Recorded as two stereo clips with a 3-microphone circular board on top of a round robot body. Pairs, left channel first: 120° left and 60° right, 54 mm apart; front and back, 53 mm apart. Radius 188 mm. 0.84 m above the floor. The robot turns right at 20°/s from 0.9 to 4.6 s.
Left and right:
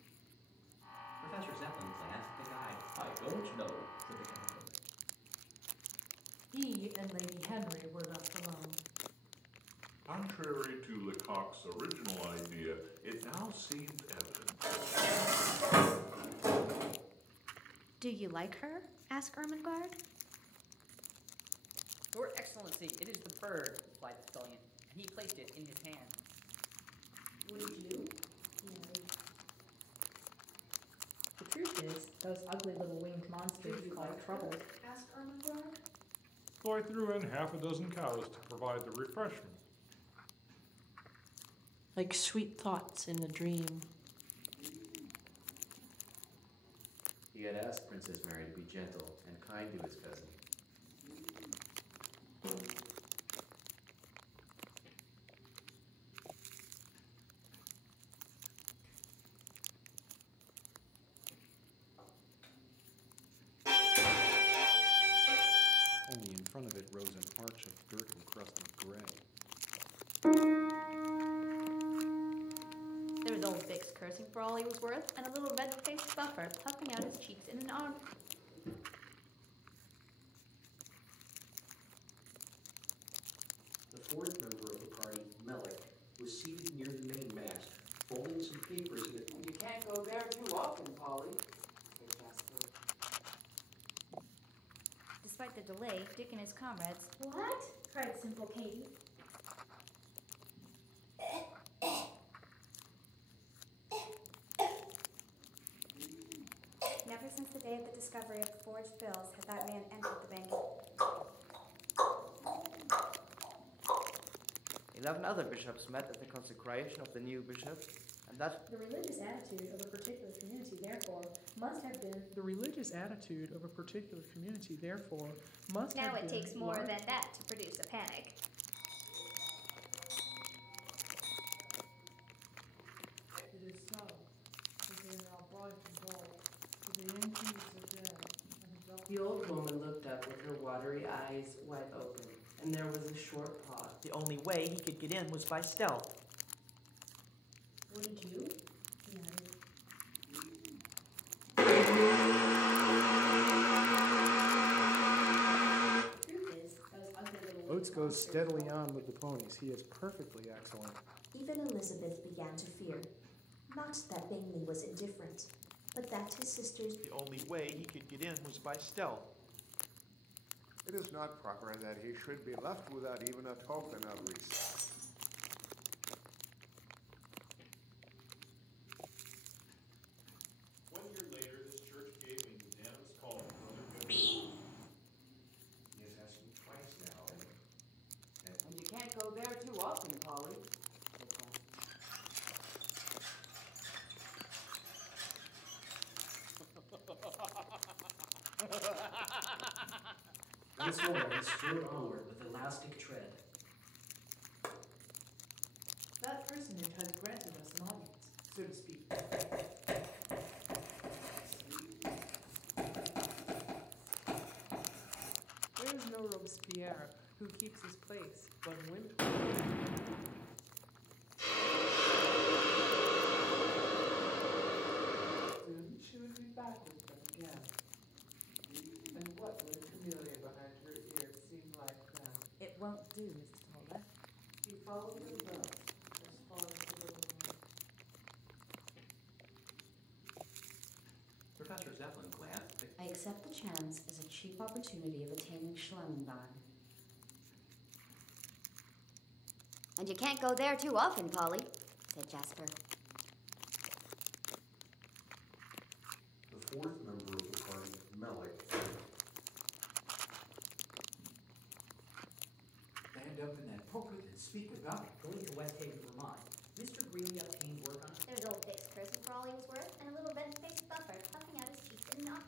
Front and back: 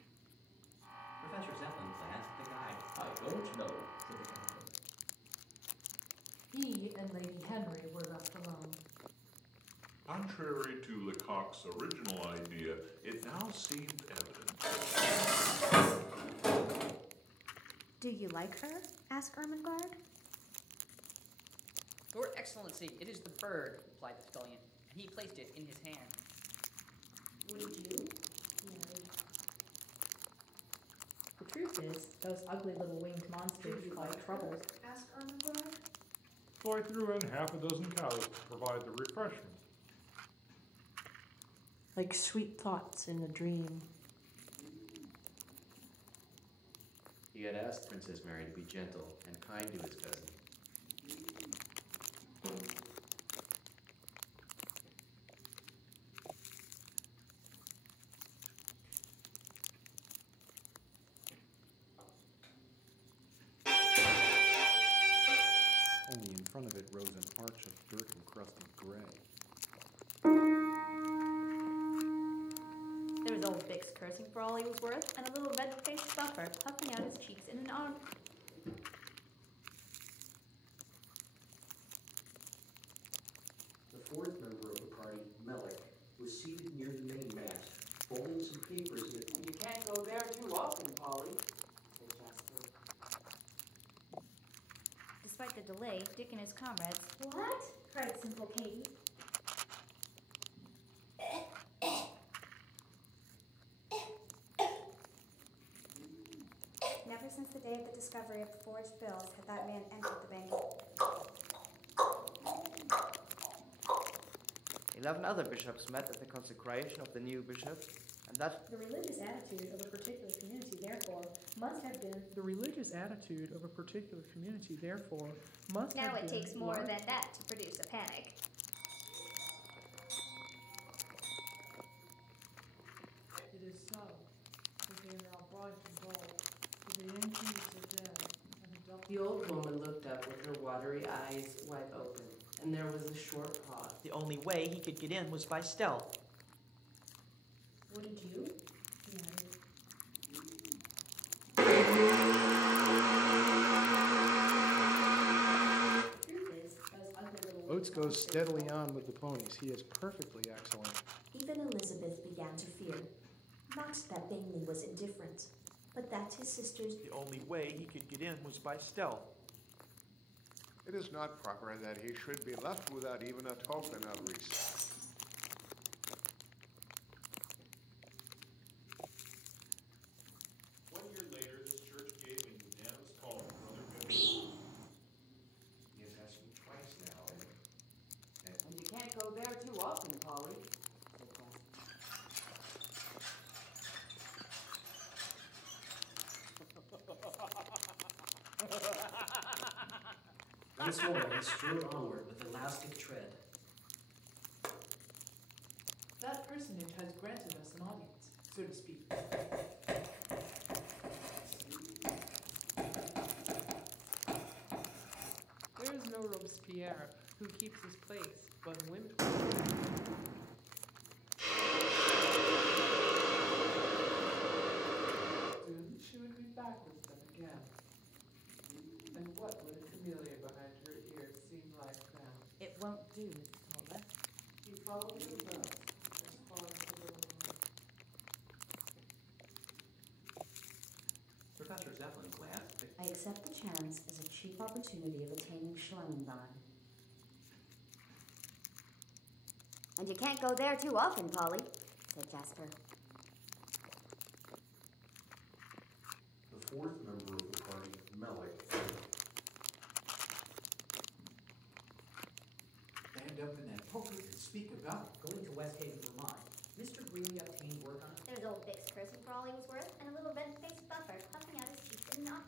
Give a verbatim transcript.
Professor Zeppelin glanced at the guide. I don't know, said the captain. He and Lady Henry were left alone. Contrary to Lecoq's original idea, it now seemed evident. Do you like her? Asked Ermengarde. Your Excellency, it is the bird, replied the scullion, and he placed it in his hand. Would you? Mary. The truth is, those ugly little winged monsters called troubles. Asked Ermengarde. So I threw in half a dozen cows to provide the refreshment. Like sweet thoughts in a dream. He had asked Princess Mary to be gentle and kind to his cousin. Only in front of it rose an arch of dirt encrusted gray. There was old Bix cursing for all he was worth, and a little red-faced buffer puffing out his cheeks in an arm. The fourth member of the party, Mellick, was seated near the mainmast, folding some papers in it. You can't go there too often, Polly, said Jasper. Despite the delay, Dick and his comrades... What? Cried Simple Katie. Never since the day of the discovery of the forged bills had that man entered the bank. Eleven other bishops met at the consecration of the new bishop, and that... The religious attitude of a particular community, therefore, must have been... The religious attitude of a particular community, therefore, must now have been... Now it takes more large. than that to produce a panic. It is so, that they are now bright and bold, for the increase are dead, and the... The old woman looked up with her watery eyes wide open, and there was a short pause. The only way he could get in was by stealth. What did you? He added. Oates goes steadily on with the ponies. He is perfectly excellent. Even Elizabeth began to fear. Not that Bingley was indifferent, but that his sisters... The only way he could get in was by stealth. It is not proper that he should be left without even a token of respect. One year later, this church gave a unanimous call for brother Bill. He has asked me twice now. And, and you can't go there too often, Polly. Once more, he strode onward with elastic tread. That personage has granted us an audience, so to speak. There is no Robespierre who keeps his place, but Winthrop. Soon she would be back with them again. And what would a camellia behind her ear seem like now? It won't do, Missus Toller. You followed her well, as far as the little one. Professor Zeppelin glanced. I accept the chance as a cheap opportunity of attaining Schlangenbad. And you can't go there too often, Polly, said Jasper. The fourth member of the party, Mellick, stand up in that pulpit and speak about it. Going to West Haven, Vermont, Mister Greeley obtained work on it. There was old Bix cursing for all he was worth, and a little red-faced buffer puffing out his cheeks in an arm.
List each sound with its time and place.
1.2 s a man speaking: 45° left, 2.5 m; by 2.9 s 75° left, 2.5 m
3.0 s a man speaking: 15° right, 1.4 m; by 4.8 s 15° left, 1.4 m
6.5 s a woman speaking: 15° right, 1.3 m
10.1 s a man speaking: 100° right, 1.6 m
14.6 s dishes clattering: 80° right, 1.0 m
18.0 s a woman speaking: 15° left, 0.6 m
22.1 s a man speaking: 70° right, 1.0 m
27.4 s a woman speaking: 105° left, 3 m
31.4 s a woman speaking: 50° right, 0.9 m
33.6 s a woman speaking: 80° left, 4 m
36.6 s a man speaking: 40° left, 0.8 m
42.0 s a woman speaking: 25° left, 0.6 m
47.3 s a man speaking: 70° right, 1.6 m
52.4 s a snare drum: 110° left, 2.5 m
58.8 s a door slam: 60° left, 1.2 m
63.6 s a violin: 75° right, 1.4 m
66.1 s a man speaking: 145° right, 0.6 m
70.2 s a piano: 135° right, 0.8 m
73.2 s a woman speaking: 20° right, 0.9 m
76.9 s a drawer: 95° left, 4 m
83.9 s a man speaking: 35° left, 2 m
89.3 s a woman speaking: 115° left, 3 m
95.2 s a woman speaking: 35° right, 0.7 m
97.2 s a woman speaking: 40° right, 1.8 m
101.2 s a cough: 70° right, 2 m
107.0 s a woman speaking: 20° right, 1.1 m
109.6 s ticking: 105° left, 3.5 m
114.9 s a man speaking: 115° right, 0.7 m
118.7 s a woman speaking: 60° right, 2.5 m
122.3 s a woman speaking: straight behind, 0.7 m
125.9 s a woman speaking: 30° right, 0.9 m
128.7 s a bell: 140° left, 1.1 m
133.5 s a woman speaking: 105° right, 1.8 m
139.1 s a woman speaking: 85° left, 2.5 m
144.0 s a man speaking: 115° left, 0.8 m
147.9 s a woman speaking: 130° right, 2 m
151.6 s a blender: 155° left, 0.5 m
156.1 s a woman speaking: 50° left, 2.5 m
157.7 s a man speaking: 65° right, 0.6 m
161.3 s a woman speaking: 135° left, 1.2 m
167.0 s a man speaking: 125° right, 0.6 m
170.9 s a man speaking: 70° right, 0.6 m
174.5 s breaking glass: 110° right, 1.5 m
180.9 s a man speaking: 100° left, 3.5 m
183.4 s a bird: 165° left, 0.5 m
185.9 s a man speaking: 80° left, 4 m
188.6 s a woman speaking: 20° right, 1.0 m
191.7 s a squeak: 70° right, 3 m
196.6 s laughter: 15° left, 0.7 m
200.8 s a man speaking: 90° right, 2 m
204.6 s chopping: 100° left, 1.1 m
206.2 s a woman speaking: 75° right, 3 m
209.1 s writing: 110° left, 3.5 m
215.8 s a woman speaking: 120° left, 0.8 m
219.2 s an explosion: straight behind, 0.5 m
221.4 s a hiss: 100° left, 0.6 m
225.6 s a woman speaking: 85° left, 4 m
232.6 s a woman speaking: 110° left, 0.6 m
234.7 s a woman speaking: 70° left, 3.5 m
241.6 s a man speaking: 165° left, 1.3 m
243.0 s a woman speaking: 150° right, 1.3 m
250.0 s a woman speaking: 25° left, 0.6 m
256.5 s a man speaking: 125° left, 3 m
258.7 s a whoosh: 120° right, 2.5 m
263.1 s a man speaking: 105° left, 2 m
265.2 s a man speaking: 155° left, 1.8 m
268.3 s a woman speaking: 45° right, 1.5 m